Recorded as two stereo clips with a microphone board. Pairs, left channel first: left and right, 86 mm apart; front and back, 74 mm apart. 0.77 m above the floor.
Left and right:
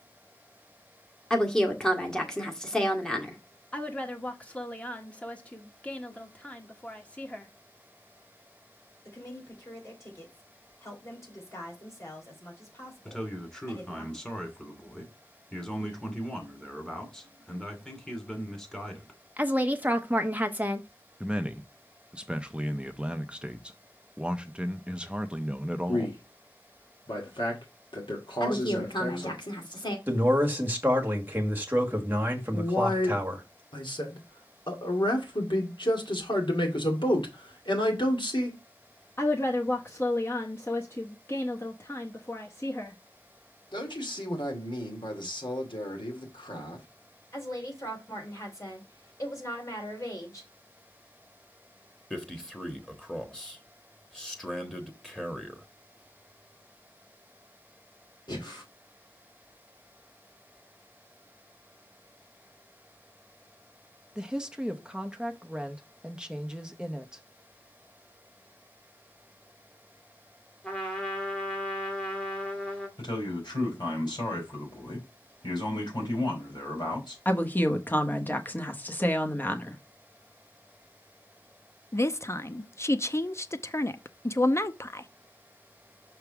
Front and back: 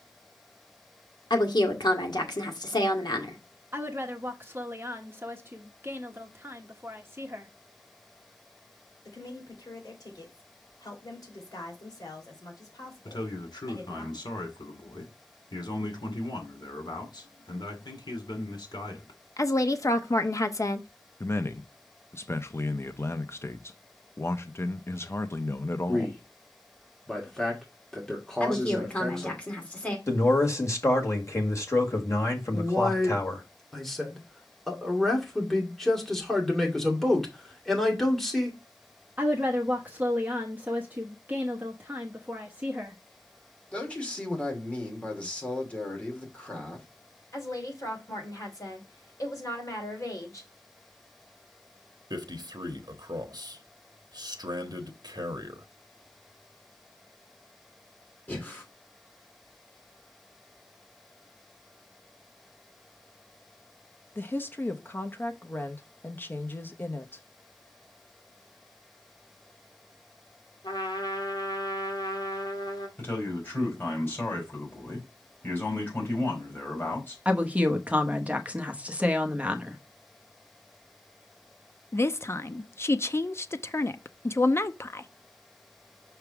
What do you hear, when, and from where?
1.3 s a woman speaking: 10° left, 1.6 m
3.7 s a woman speaking: 155° left, 1.2 m
9.1 s a woman speaking: 35° left, 3 m
13.1 s a man speaking: 10° left, 2 m
19.4 s a woman speaking: 25° right, 0.9 m
21.2 s a man speaking: 20° right, 0.6 m
25.9 s a man speaking: 85° left, 1.9 m
28.4 s a woman speaking: 70° left, 2.5 m
30.1 s a man speaking: 30° right, 1.5 m
32.5 s a man speaking: 85° left, 2 m
39.2 s a woman speaking: 130° left, 1.0 m
43.7 s a man speaking: 75° left, 2 m
47.3 s a woman speaking: 40° left, 3 m
52.1 s a man speaking: 175° left, 1.1 m
58.3 s breathing: 65° left, 3 m
64.2 s a woman speaking: 20° right, 0.9 m
70.6 s a trumpet: 10° left, 1.6 m
73.0 s a man speaking: 65° left, 4 m
77.2 s a woman speaking: 135° left, 0.8 m
81.9 s a woman speaking: 45° left, 0.6 m